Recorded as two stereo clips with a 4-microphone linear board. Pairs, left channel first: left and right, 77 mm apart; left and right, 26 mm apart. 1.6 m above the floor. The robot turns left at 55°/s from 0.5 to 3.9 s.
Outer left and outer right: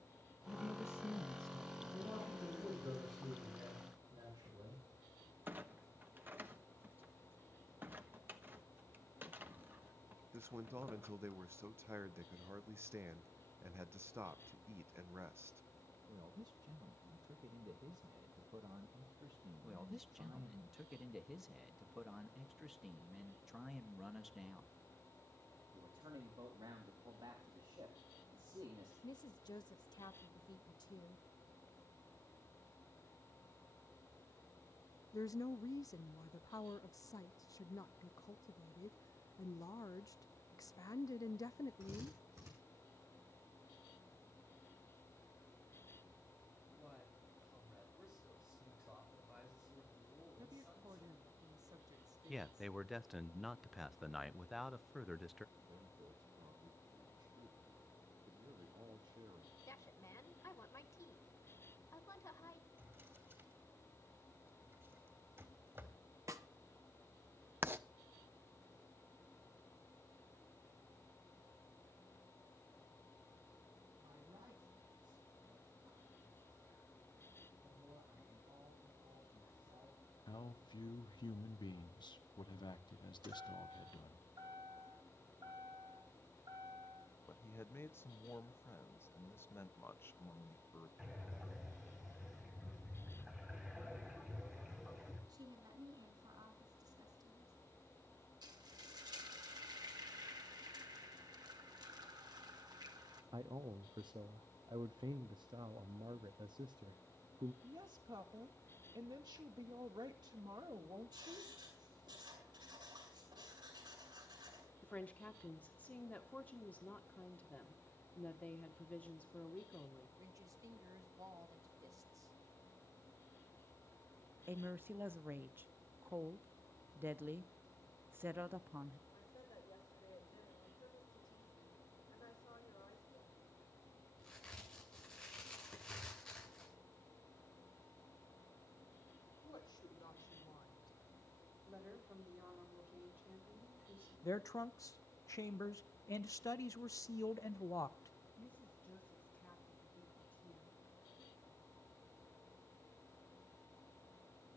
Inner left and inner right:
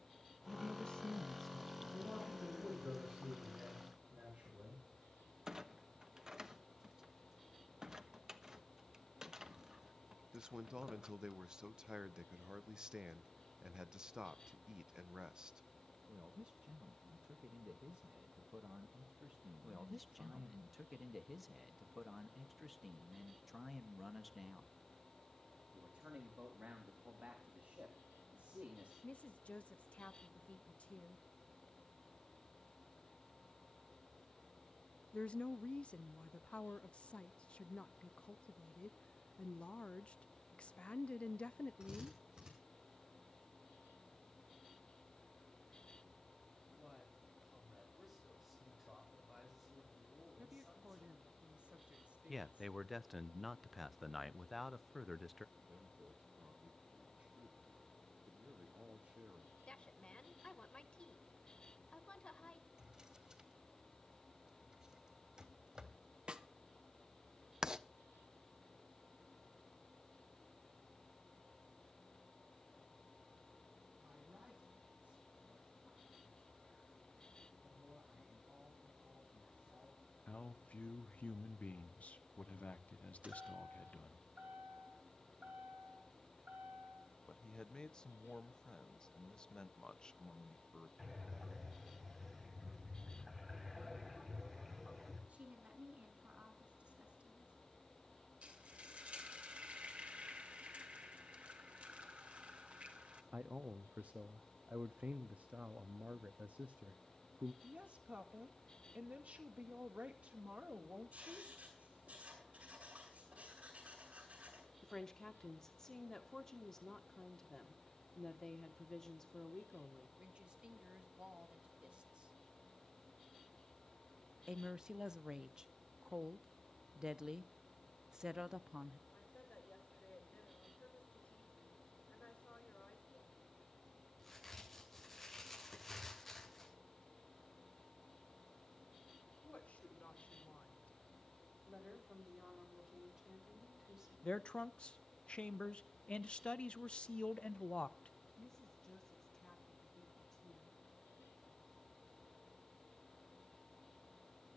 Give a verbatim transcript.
I've never seen this. You know, it would go smoother naturally. This went on until they were so tired they could hardly stand and had to stop to eat and rest. Well, this gentleman took it into his head to put on extra steam. Well, this gentleman took it into his head to put on extra steam and try and run us down. We were turning the boat round to pull back to the ship and see Miss Missus Joseph's tap will be beaten too. There's no reason why the power of sight should not be cultivated, enlarged, expanded indefinitely. Why, Comrade Briscoe, sweet talk advises you rule in the accordant in subject states. Yet they were destined not to pass the night without a further disturbance. Benefits are equally distributed, but nearly all share in... Dash it, man. I want my tea. I want a high... How few human beings would have acted as this dog had done. But he had made some warm friends, and this meant much among the earth. She had let me in for all this disgusting. I own, Priscilla, I would fain bestow on Margaret a sister, whom... Yes, Papa. And then she'll be all right tomorrow, won't she? The French captains, seeing that fortune was not kind to them, and that they had provisions for a week only, French's fingers balled into fists. A merciless rage, cold, deadly, settled upon him. I said that yesterday at dinner on purpose to tease you, and I saw your eyes glow. What should not you mind? Letter from the Honorable Jane Champion to Sir... Their trunks, chambers, and studies were sealed and locked. Missus Joseph's tap will be beaten too.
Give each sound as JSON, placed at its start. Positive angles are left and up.
{"t": 0.5, "sound": "a woman speaking", "azimuth_deg": 65, "distance_m": 0.8}
{"t": 1.9, "sound": "a man speaking", "azimuth_deg": 0, "distance_m": 9.5}
{"t": 5.5, "sound": "a clunk", "side_deg": -25, "distance_m": 1.0}
{"t": 10.3, "sound": "a man speaking", "side_deg": -35, "distance_m": 0.7}
{"t": 16.1, "sound": "a man speaking", "side_deg": -55, "distance_m": 1.2}
{"t": 19.6, "sound": "a man speaking", "side_deg": -5, "distance_m": 1.1}
{"t": 25.7, "sound": "a man speaking", "side_deg": -85, "distance_m": 3.5}
{"t": 29.0, "sound": "a woman speaking", "side_deg": 65, "distance_m": 1.5}
{"t": 35.1, "sound": "a woman speaking", "side_deg": 50, "distance_m": 0.5}
{"t": 41.8, "sound": "a drill", "side_deg": -40, "distance_m": 9.5}
{"t": 46.7, "sound": "a man speaking", "side_deg": -10, "distance_m": 4.0}
{"t": 50.4, "sound": "a woman speaking", "side_deg": -55, "distance_m": 1.1}
{"t": 52.3, "sound": "a man speaking", "side_deg": 0, "distance_m": 0.5}
{"t": 55.5, "sound": "a man speaking", "side_deg": -75, "distance_m": 1.6}
{"t": 59.7, "sound": "a woman speaking", "side_deg": 45, "distance_m": 1.7}
{"t": 62.8, "sound": "a drawer", "side_deg": -30, "distance_m": 2.0}
{"t": 66.3, "sound": "a snare drum", "side_deg": -45, "distance_m": 1.0}
{"t": 67.6, "sound": "writing", "side_deg": -30, "distance_m": 0.8}
{"t": 74.0, "sound": "a man speaking", "side_deg": -80, "distance_m": 8.5}
{"t": 80.3, "sound": "a man speaking", "side_deg": 80, "distance_m": 1.2}
{"t": 83.2, "sound": "a chime", "side_deg": -75, "distance_m": 4.0}
{"t": 87.3, "sound": "a man speaking", "side_deg": 30, "distance_m": 0.7}
{"t": 91.0, "sound": "breathing", "side_deg": -10, "distance_m": 5.5}
{"t": 95.3, "sound": "a woman speaking", "side_deg": -65, "distance_m": 4.5}
{"t": 98.4, "sound": "frying", "side_deg": -65, "distance_m": 2.5}
{"t": 103.3, "sound": "a man speaking", "side_deg": -85, "distance_m": 0.7}
{"t": 107.6, "sound": "a woman speaking", "side_deg": -70, "distance_m": 2.5}
{"t": 111.1, "sound": "writing", "side_deg": -80, "distance_m": 7.0}
{"t": 114.8, "sound": "a woman speaking", "side_deg": 20, "distance_m": 1.3}
{"t": 120.2, "sound": "a woman speaking", "side_deg": -50, "distance_m": 2.0}
{"t": 124.5, "sound": "a woman speaking", "side_deg": -30, "distance_m": 0.7}
{"t": 129.1, "sound": "a woman speaking", "side_deg": 75, "distance_m": 4.5}
{"t": 134.2, "sound": "a crack", "side_deg": 10, "distance_m": 8.0}
{"t": 139.4, "sound": "a woman speaking", "side_deg": 80, "distance_m": 4.5}
{"t": 141.7, "sound": "a woman speaking", "side_deg": -25, "distance_m": 4.5}
{"t": 144.2, "sound": "a man speaking", "side_deg": 45, "distance_m": 0.9}
{"t": 148.4, "sound": "a woman speaking", "side_deg": 20, "distance_m": 2.0}